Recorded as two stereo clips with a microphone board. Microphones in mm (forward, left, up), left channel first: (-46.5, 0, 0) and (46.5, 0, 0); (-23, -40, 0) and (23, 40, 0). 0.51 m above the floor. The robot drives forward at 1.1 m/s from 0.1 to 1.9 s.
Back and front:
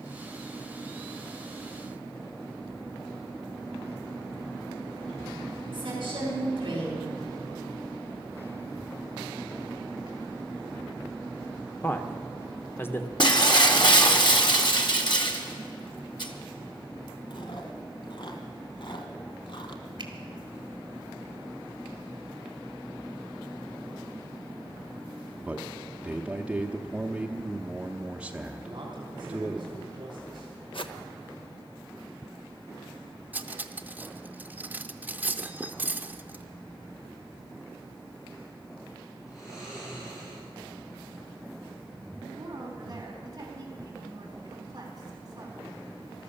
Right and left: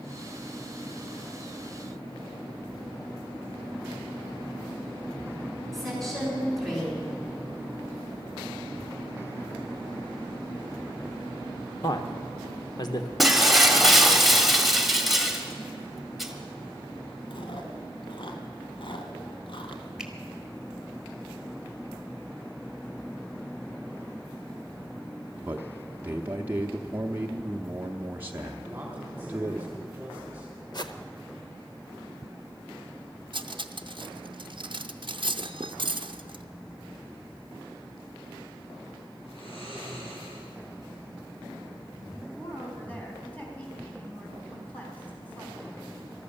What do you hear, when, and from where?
5.7 s a woman speaking: 35° right, 5 m
11.8 s a man speaking: 120° right, 1.0 m
13.2 s breaking glass: 150° left, 1.3 m
17.3 s chewing: 150° right, 1.5 m
20.0 s a finger snap: 25° right, 1.6 m
25.4 s a man speaking: 55° left, 0.8 m
28.6 s a man speaking: 5° right, 2.5 m
30.7 s a whoosh: 160° right, 0.7 m
33.3 s cutlery clinking: 70° left, 0.6 m
39.3 s snoring: 130° right, 5 m
42.4 s a woman speaking: 45° right, 4 m